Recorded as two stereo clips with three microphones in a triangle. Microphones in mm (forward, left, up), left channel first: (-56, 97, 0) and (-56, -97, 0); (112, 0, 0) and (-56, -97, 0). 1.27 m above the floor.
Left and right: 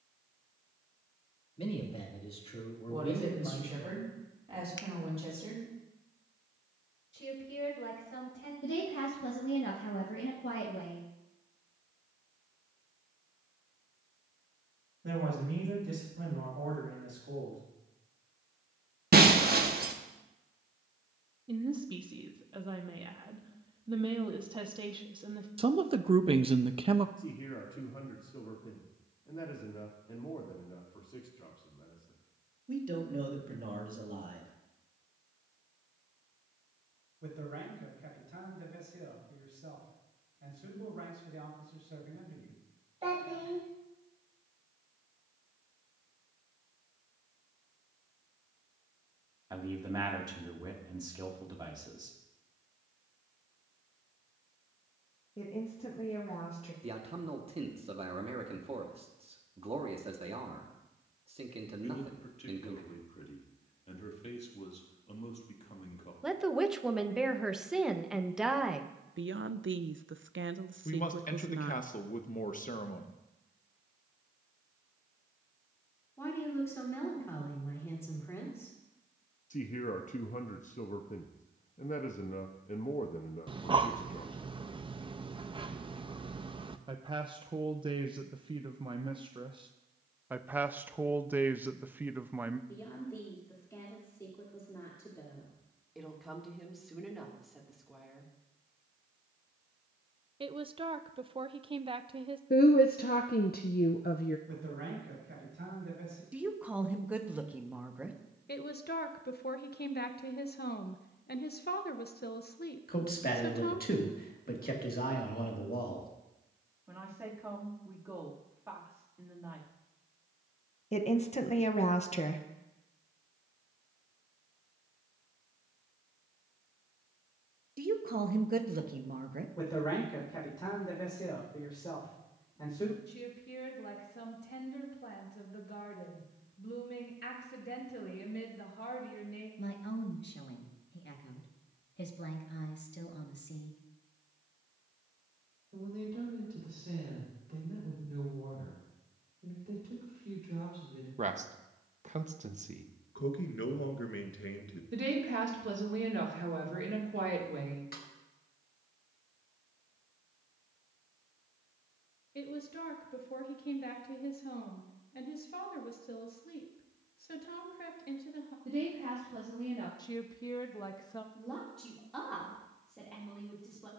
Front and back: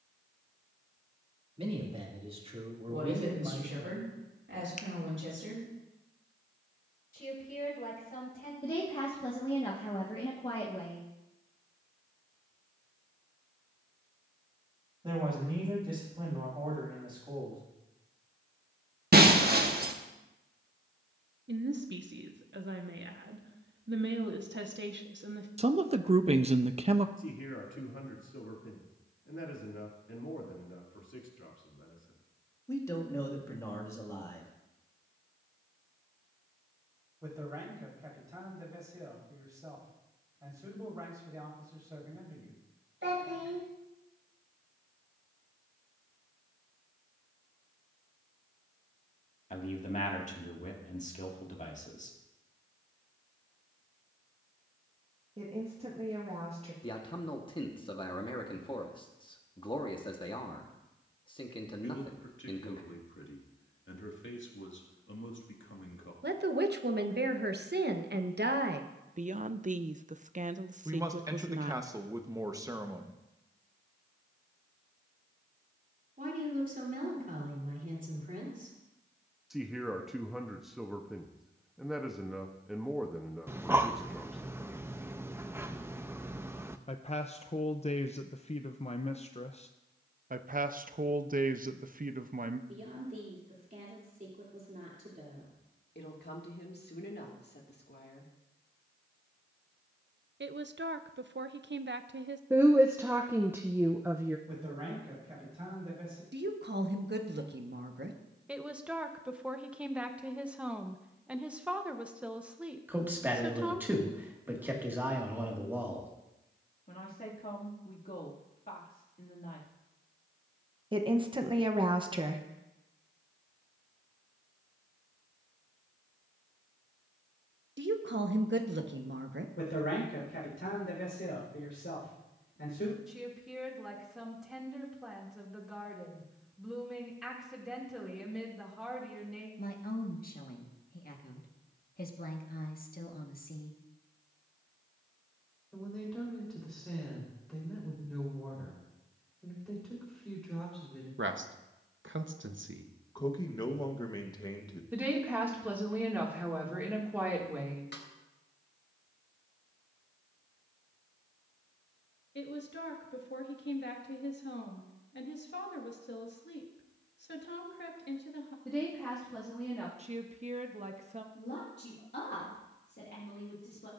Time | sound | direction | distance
1.6 | a man speaking | 150° left | 2.5 m
2.9 | a woman speaking | 150° right | 6.5 m
4.8 | a finger snap | 75° left | 0.8 m
7.1 | a woman speaking | 70° left | 4 m
8.6 | a woman speaking | 95° left | 1.4 m
15.0 | a man speaking | 85° right | 6.5 m
19.1 | breaking glass | 120° right | 1.1 m
21.5 | a woman speaking | 155° right | 1.1 m
25.6 | a man speaking | 125° right | 0.5 m
27.2 | a man speaking | 25° left | 2.5 m
32.7 | a man speaking | 45° right | 2.0 m
37.2 | a man speaking | 75° right | 4 m
43.0 | a child speaking | 150° right | 6 m
49.5 | a man speaking | 20° right | 2.0 m
55.4 | a woman speaking | 150° left | 1.5 m
56.8 | a man speaking | 35° right | 1.2 m
61.8 | a man speaking | 35° left | 2.0 m
66.2 | a woman speaking | 175° right | 0.9 m
69.2 | a woman speaking | 95° right | 0.5 m
70.8 | a man speaking | 140° left | 0.9 m
76.2 | a woman speaking | 165° left | 3 m
79.5 | a man speaking | 125° left | 0.7 m
83.5 | breathing | 85° right | 0.5 m
86.9 | a man speaking | 30° right | 0.6 m
90.3 | a man speaking | 170° right | 0.6 m
92.7 | a woman speaking | 165° left | 3 m
96.0 | a woman speaking | straight ahead | 2.0 m
100.4 | a woman speaking | 155° right | 0.6 m
102.5 | a woman speaking | 135° left | 0.5 m
104.5 | a man speaking | 90° right | 5 m
106.3 | a woman speaking | 170° right | 1.1 m
108.5 | a woman speaking | 125° left | 0.8 m
112.9 | a man speaking | 130° left | 1.8 m
116.9 | a woman speaking | 15° right | 2.5 m
120.9 | a woman speaking | 150° left | 0.7 m
127.8 | a woman speaking | 130° right | 1.0 m
129.6 | a man speaking | 20° left | 4 m
133.1 | a woman speaking | 120° left | 2.5 m
139.6 | a woman speaking | 70° left | 1.4 m
145.7 | a woman speaking | 55° right | 4 m
151.2 | a man speaking | 145° right | 0.9 m
153.2 | a man speaking | 100° left | 1.0 m
154.9 | a woman speaking | 70° right | 2 m
157.9 | a snare drum | 55° left | 1.3 m
162.3 | a woman speaking | 55° left | 1.7 m
168.7 | a woman speaking | 60° right | 2 m
170.0 | a woman speaking | 160° left | 0.9 m
171.3 | a woman speaking | 5° left | 2.5 m